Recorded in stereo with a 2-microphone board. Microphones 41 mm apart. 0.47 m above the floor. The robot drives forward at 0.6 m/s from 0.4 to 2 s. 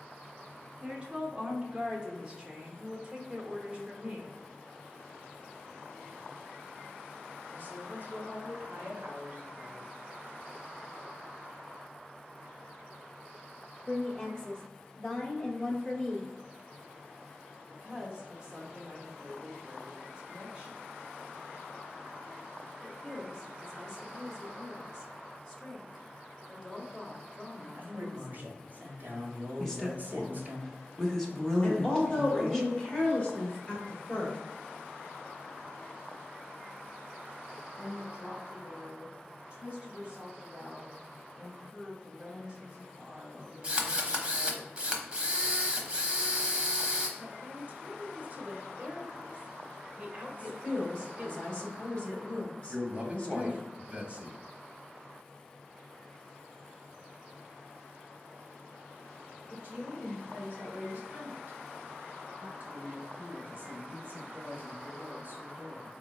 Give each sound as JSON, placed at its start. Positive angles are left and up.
{"t": 0.8, "sound": "a woman speaking", "side_deg": -20, "distance_m": 0.8}
{"t": 7.5, "sound": "a woman speaking", "side_deg": -45, "distance_m": 1.8}
{"t": 13.9, "sound": "a woman speaking", "side_deg": 15, "distance_m": 0.9}
{"t": 17.7, "sound": "a woman speaking", "side_deg": -15, "distance_m": 0.9}
{"t": 22.8, "sound": "a woman speaking", "side_deg": 20, "distance_m": 1.1}
{"t": 27.7, "sound": "a man speaking", "side_deg": -40, "distance_m": 1.8}
{"t": 29.6, "sound": "a woman speaking", "side_deg": 10, "distance_m": 1.0}
{"t": 31.6, "sound": "a woman speaking", "side_deg": 25, "distance_m": 1.4}
{"t": 37.7, "sound": "a woman speaking", "side_deg": -20, "distance_m": 1.3}
{"t": 43.6, "sound": "a drill", "side_deg": -25, "distance_m": 0.9}
{"t": 47.2, "sound": "a woman speaking", "side_deg": -30, "distance_m": 0.8}
{"t": 50.4, "sound": "a woman speaking", "side_deg": 30, "distance_m": 1.5}
{"t": 52.7, "sound": "a man speaking", "side_deg": -30, "distance_m": 1.0}
{"t": 59.5, "sound": "a woman speaking", "side_deg": -25, "distance_m": 1.6}
{"t": 62.4, "sound": "a woman speaking", "side_deg": -45, "distance_m": 1.6}